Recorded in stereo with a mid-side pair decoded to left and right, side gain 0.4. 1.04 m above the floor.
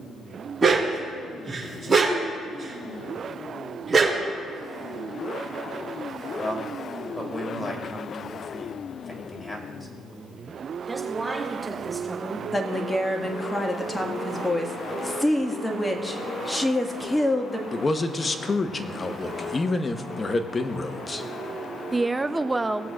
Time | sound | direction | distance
0.6 | a dog barking | 35° right | 3.5 m
6.4 | a man speaking | 15° left | 3 m
10.9 | a woman speaking | 25° right | 3.5 m
12.5 | a woman speaking | 10° left | 1.7 m
17.7 | a man speaking | 30° left | 1.0 m
21.9 | a woman speaking | 20° right | 0.6 m